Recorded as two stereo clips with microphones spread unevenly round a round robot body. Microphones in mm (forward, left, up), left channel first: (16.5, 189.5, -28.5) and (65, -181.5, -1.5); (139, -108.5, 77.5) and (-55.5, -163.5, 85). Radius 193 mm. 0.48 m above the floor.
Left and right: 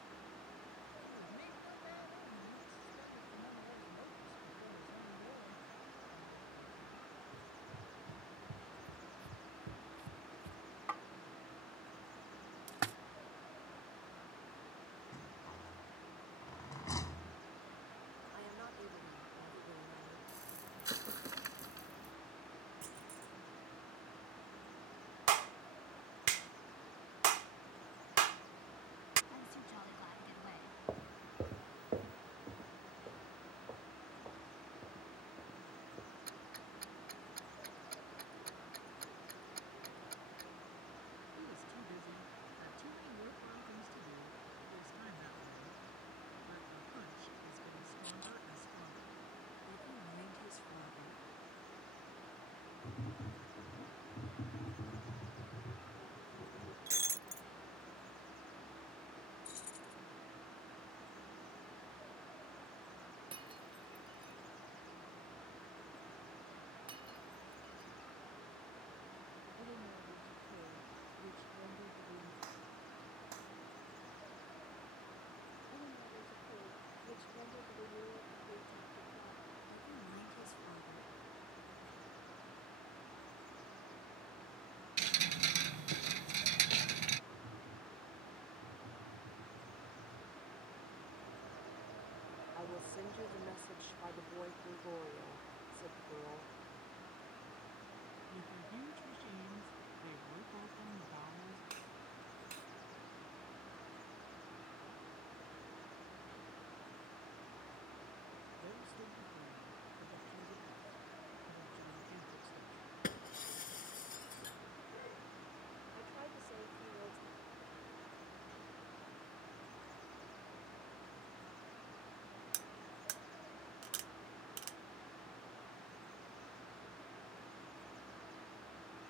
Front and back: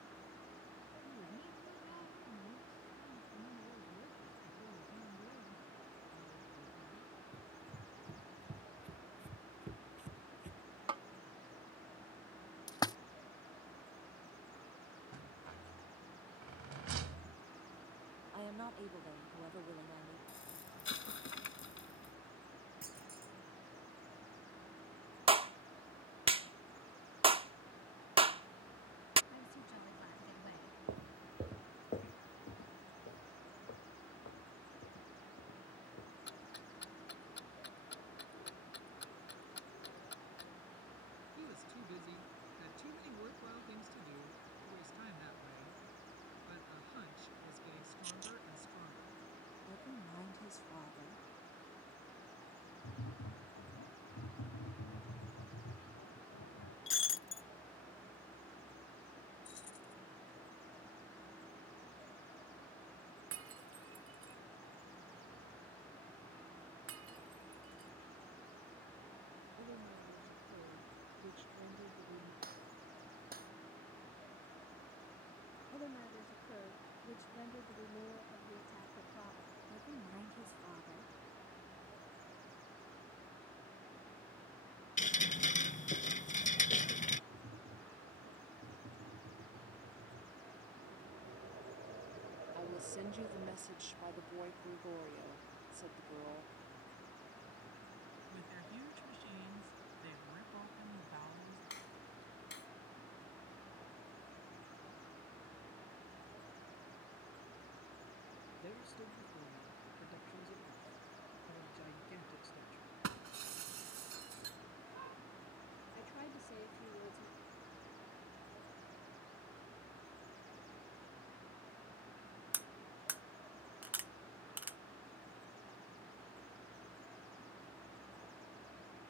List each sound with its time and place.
1.0 s a woman speaking: 90° left
7.3 s running footsteps: 105° right; by 10.6 s 110° right
10.9 s a snare drum: 170° right
12.7 s a splash: 40° right
15.1 s a rattle: straight behind
18.3 s a woman speaking: 115° right
20.3 s an explosion: straight ahead
22.8 s a clunk: 120° right
25.3 s a clap: 105° right
29.3 s a woman speaking: 65° left
30.9 s footsteps: 165° right; by 36.2 s straight ahead
36.3 s ticking: 15° right
41.4 s a woman speaking: 140° right
48.0 s tearing paper: 175° right
49.7 s a woman speaking: 70° left
52.8 s tapping: 25° left
56.9 s breaking glass: straight ahead
59.5 s keys jangling: 50° left
63.3 s breaking glass: 160° right
69.6 s a woman speaking: 155° right
72.4 s a gunshot: 120° right
75.7 s a woman speaking: 60° left
79.7 s a woman speaking: 115° left
85.0 s dripping: 40° right
87.3 s tapping: 130° right
92.5 s a woman speaking: 170° right
98.3 s a woman speaking: 160° right
101.7 s a gunshot: 15° right
108.6 s a man speaking: 25° right
113.0 s breaking glass: 170° left
116.0 s a woman speaking: 10° right
122.5 s cutlery clinking: 80° right